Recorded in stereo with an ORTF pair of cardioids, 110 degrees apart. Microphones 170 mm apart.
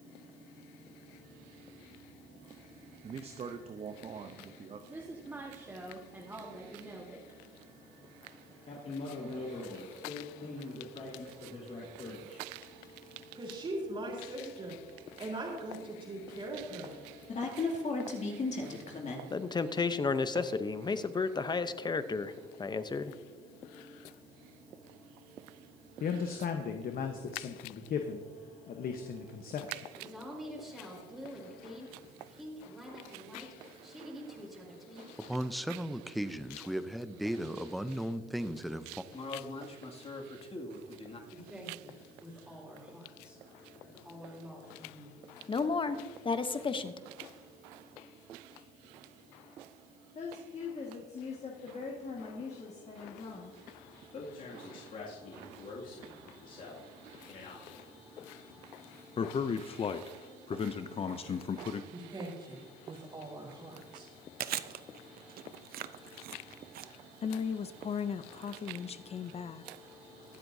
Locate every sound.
3.0 s a man speaking: 35° right, 0.8 m
4.9 s a woman speaking: 10° right, 1.6 m
8.7 s a man speaking: 35° left, 3.5 m
13.3 s a woman speaking: 30° right, 3.5 m
17.3 s a woman speaking: 45° left, 2.5 m
19.3 s a man speaking: 25° left, 0.7 m
26.0 s a man speaking: 55° left, 1.0 m
29.9 s a woman speaking: straight ahead, 4 m
35.2 s a man speaking: straight ahead, 0.6 m
39.1 s a man speaking: 35° left, 2.5 m
41.3 s a woman speaking: 5° right, 4.5 m
45.5 s a woman speaking: 30° left, 0.9 m
50.1 s a woman speaking: 40° left, 1.7 m
54.1 s a man speaking: 50° left, 2.5 m
59.2 s a man speaking: 35° left, 0.5 m
61.9 s a woman speaking: 25° right, 4 m
64.4 s chewing: 60° right, 0.6 m
67.2 s a woman speaking: 35° left, 0.5 m